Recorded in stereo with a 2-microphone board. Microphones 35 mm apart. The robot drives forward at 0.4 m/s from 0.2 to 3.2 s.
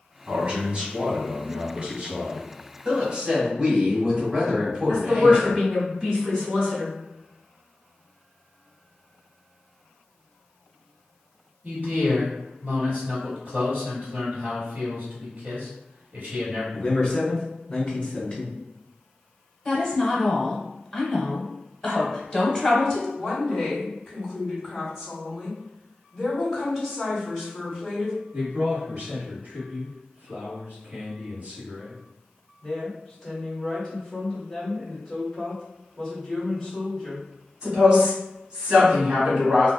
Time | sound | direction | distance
0.3 | a man speaking | 40° right (ahead or behind) | 1.4 m
2.9 | a woman speaking | 25° right (ahead or behind) | 1.0 m
4.9 | a woman speaking | 10° right (ahead or behind) | 1.6 m
11.6 | a man speaking | 40° right (ahead or behind) | 1.9 m
16.7 | a man speaking | 35° left (ahead or behind) | 1.4 m
19.6 | a woman speaking | 25° left (ahead or behind) | 1.0 m
23.1 | a woman speaking | 5° left (ahead or behind) | 1.7 m
28.3 | a man speaking | 45° right (ahead or behind) | 1.7 m
32.6 | a woman speaking | 10° left (ahead or behind) | 1.6 m
37.6 | a woman speaking | 15° right (ahead or behind) | 1.3 m